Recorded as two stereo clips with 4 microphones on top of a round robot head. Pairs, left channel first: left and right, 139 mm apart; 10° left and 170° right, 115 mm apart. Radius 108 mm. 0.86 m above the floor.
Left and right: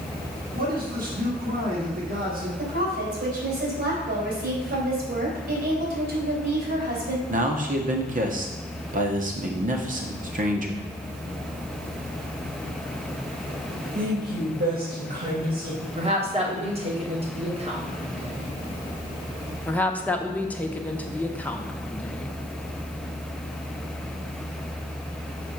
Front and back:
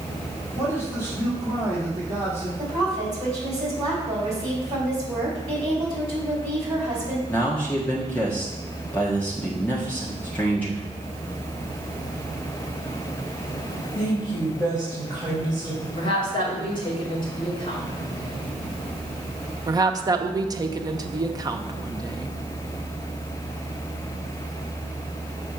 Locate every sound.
0.6 s a man speaking: 100° right, 2.5 m
2.6 s a woman speaking: 110° right, 3.5 m
7.3 s a man speaking: 70° right, 1.4 m
13.9 s a woman speaking: 85° right, 3 m
15.9 s a woman speaking: 45° right, 2.5 m
19.7 s a woman speaking: 160° left, 0.9 m